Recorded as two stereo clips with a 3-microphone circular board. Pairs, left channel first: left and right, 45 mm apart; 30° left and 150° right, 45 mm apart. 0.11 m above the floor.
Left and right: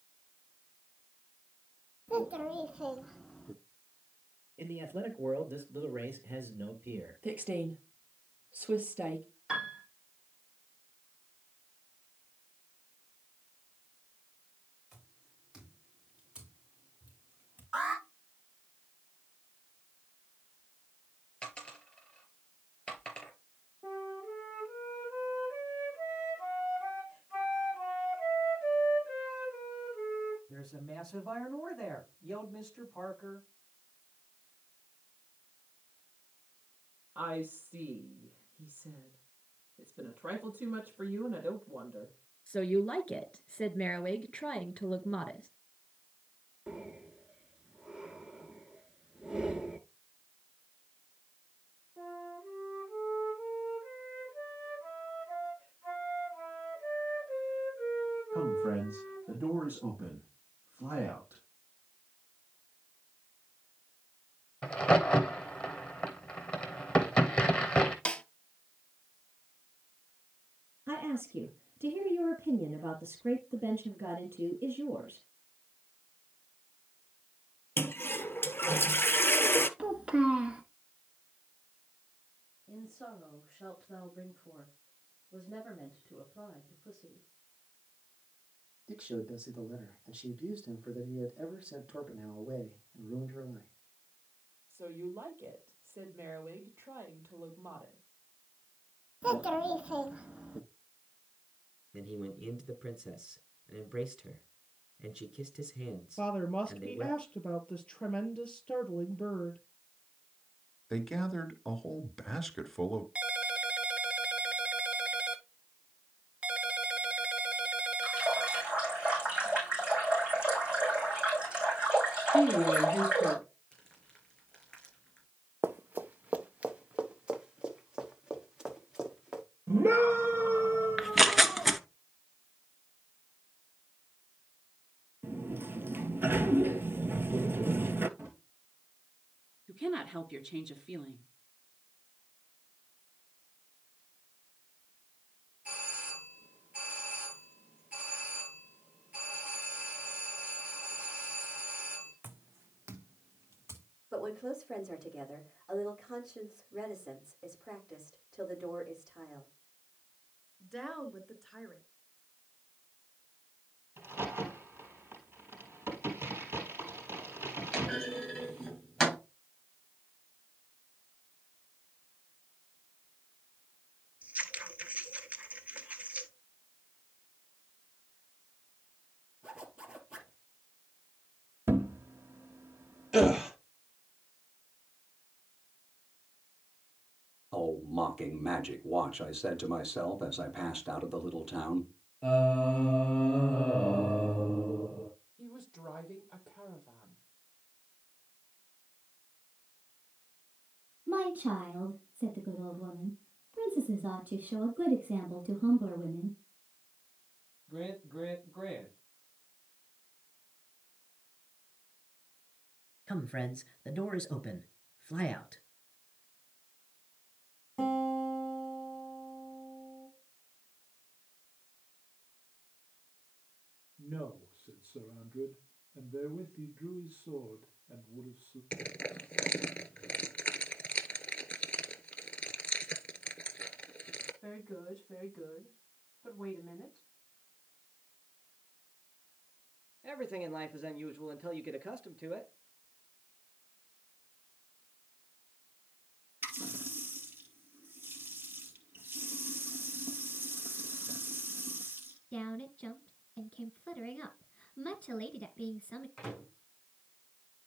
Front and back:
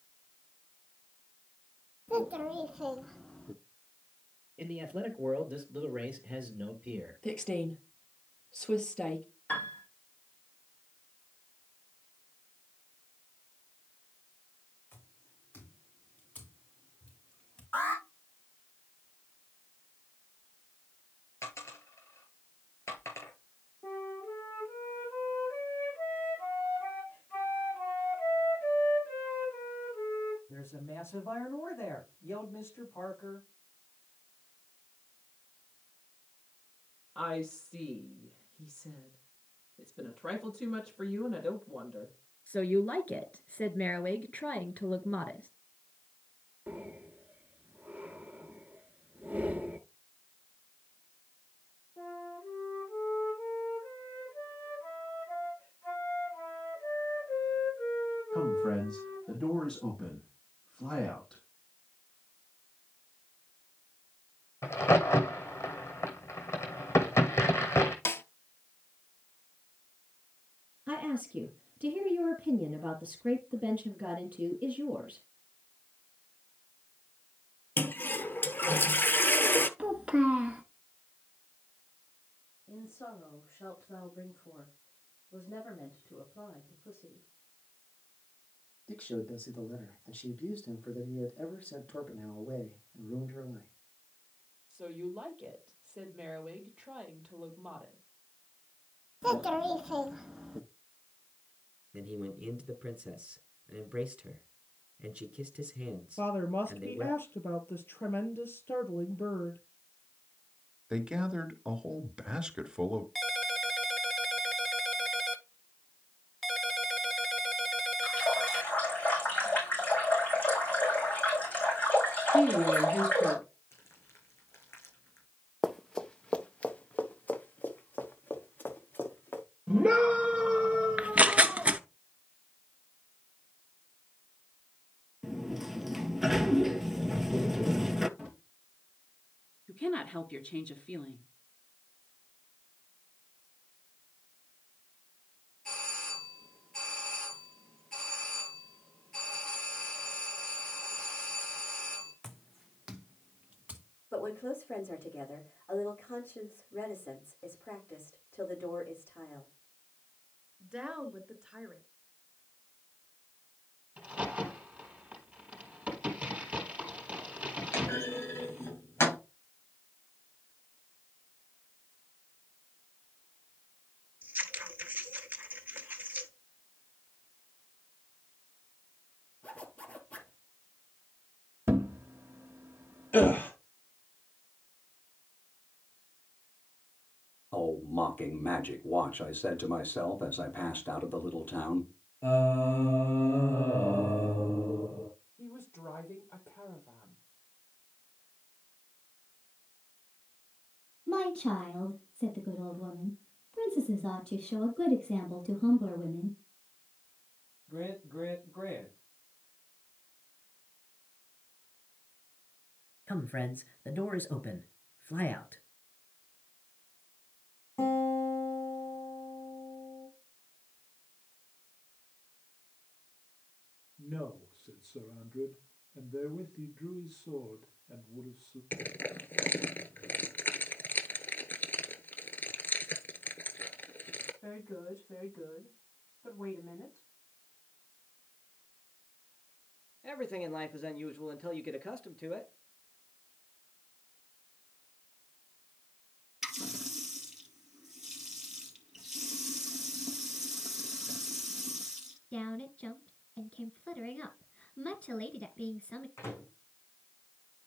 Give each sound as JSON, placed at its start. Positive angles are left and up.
{"t": 2.1, "sound": "a child speaking", "azimuth_deg": -120, "distance_m": 0.9}
{"t": 4.6, "sound": "a man speaking", "azimuth_deg": -95, "distance_m": 2.0}
{"t": 7.2, "sound": "a woman speaking", "azimuth_deg": -45, "distance_m": 2.5}
{"t": 9.5, "sound": "a piano", "azimuth_deg": -15, "distance_m": 4.5}
{"t": 14.9, "sound": "footsteps", "azimuth_deg": -5, "distance_m": 6.5}
{"t": 17.7, "sound": "an alarm", "azimuth_deg": -20, "distance_m": 5.0}
{"t": 21.4, "sound": "a dropped coin", "azimuth_deg": 20, "distance_m": 3.5}
{"t": 23.8, "sound": "a flute", "azimuth_deg": -15, "distance_m": 3.5}
{"t": 30.5, "sound": "a man speaking", "azimuth_deg": 5, "distance_m": 6.0}
{"t": 37.1, "sound": "a woman speaking", "azimuth_deg": -45, "distance_m": 3.0}
{"t": 42.5, "sound": "a woman speaking", "azimuth_deg": 50, "distance_m": 1.9}
{"t": 46.7, "sound": "breathing", "azimuth_deg": -150, "distance_m": 0.9}
{"t": 52.0, "sound": "a flute", "azimuth_deg": -10, "distance_m": 5.5}
{"t": 58.3, "sound": "a man speaking", "azimuth_deg": -45, "distance_m": 4.0}
{"t": 64.6, "sound": "a crack", "azimuth_deg": 20, "distance_m": 1.5}
{"t": 68.0, "sound": "a snare drum", "azimuth_deg": 30, "distance_m": 0.5}
{"t": 70.9, "sound": "a woman speaking", "azimuth_deg": -105, "distance_m": 2.5}
{"t": 77.8, "sound": "a toilet flushing", "azimuth_deg": 60, "distance_m": 0.6}
{"t": 79.8, "sound": "a child speaking", "azimuth_deg": -115, "distance_m": 0.8}
{"t": 82.7, "sound": "a woman speaking", "azimuth_deg": 0, "distance_m": 6.0}
{"t": 88.9, "sound": "a man speaking", "azimuth_deg": -25, "distance_m": 4.0}
{"t": 94.7, "sound": "a woman speaking", "azimuth_deg": -85, "distance_m": 3.5}
{"t": 99.2, "sound": "a child speaking", "azimuth_deg": -85, "distance_m": 0.9}
{"t": 101.9, "sound": "a man speaking", "azimuth_deg": -145, "distance_m": 1.9}
{"t": 106.2, "sound": "a woman speaking", "azimuth_deg": 30, "distance_m": 3.0}
{"t": 110.9, "sound": "a man speaking", "azimuth_deg": 170, "distance_m": 1.2}
{"t": 113.2, "sound": "a ringtone", "azimuth_deg": -50, "distance_m": 1.0}
{"t": 118.0, "sound": "a running tap", "azimuth_deg": -25, "distance_m": 5.5}
{"t": 122.3, "sound": "a woman speaking", "azimuth_deg": -50, "distance_m": 1.9}
{"t": 123.7, "sound": "crumpling", "azimuth_deg": 20, "distance_m": 4.5}
{"t": 125.6, "sound": "running footsteps", "azimuth_deg": -60, "distance_m": 0.5}
{"t": 129.7, "sound": "a scream", "azimuth_deg": -85, "distance_m": 3.0}
{"t": 131.0, "sound": "tearing paper", "azimuth_deg": -175, "distance_m": 0.6}
{"t": 135.2, "sound": "a sliding door", "azimuth_deg": -65, "distance_m": 0.6}
{"t": 138.2, "sound": "a drawer", "azimuth_deg": -60, "distance_m": 3.0}
{"t": 139.7, "sound": "a woman speaking", "azimuth_deg": -25, "distance_m": 1.6}
{"t": 145.7, "sound": "a doorbell", "azimuth_deg": -40, "distance_m": 3.5}
{"t": 152.2, "sound": "footsteps", "azimuth_deg": -50, "distance_m": 0.5}
{"t": 154.1, "sound": "a woman speaking", "azimuth_deg": -10, "distance_m": 6.0}
{"t": 160.6, "sound": "a woman speaking", "azimuth_deg": 170, "distance_m": 1.3}
{"t": 164.0, "sound": "a crack", "azimuth_deg": -90, "distance_m": 3.5}
{"t": 167.7, "sound": "a clunk", "azimuth_deg": 5, "distance_m": 6.0}
{"t": 174.2, "sound": "scissors", "azimuth_deg": -130, "distance_m": 1.0}
{"t": 179.4, "sound": "a zipper", "azimuth_deg": -25, "distance_m": 2.0}
{"t": 181.7, "sound": "a thud", "azimuth_deg": -120, "distance_m": 0.9}
{"t": 183.1, "sound": "a gasp", "azimuth_deg": -10, "distance_m": 1.5}
{"t": 187.5, "sound": "a man speaking", "azimuth_deg": -15, "distance_m": 3.0}
{"t": 192.2, "sound": "singing", "azimuth_deg": 25, "distance_m": 2.5}
{"t": 195.4, "sound": "a woman speaking", "azimuth_deg": -5, "distance_m": 4.0}
{"t": 201.1, "sound": "a woman speaking", "azimuth_deg": -40, "distance_m": 3.5}
{"t": 207.7, "sound": "a man speaking", "azimuth_deg": 5, "distance_m": 4.0}
{"t": 213.1, "sound": "a man speaking", "azimuth_deg": 30, "distance_m": 1.6}
{"t": 217.8, "sound": "a guitar", "azimuth_deg": 10, "distance_m": 6.5}
{"t": 224.0, "sound": "a man speaking", "azimuth_deg": -55, "distance_m": 1.9}
{"t": 228.7, "sound": "crushing", "azimuth_deg": 35, "distance_m": 0.8}
{"t": 234.4, "sound": "a woman speaking", "azimuth_deg": 5, "distance_m": 5.0}
{"t": 240.0, "sound": "a man speaking", "azimuth_deg": -35, "distance_m": 1.9}
{"t": 246.4, "sound": "a running tap", "azimuth_deg": -65, "distance_m": 2.0}
{"t": 252.3, "sound": "a woman speaking", "azimuth_deg": 65, "distance_m": 1.3}
{"t": 256.2, "sound": "a microwave", "azimuth_deg": 10, "distance_m": 5.5}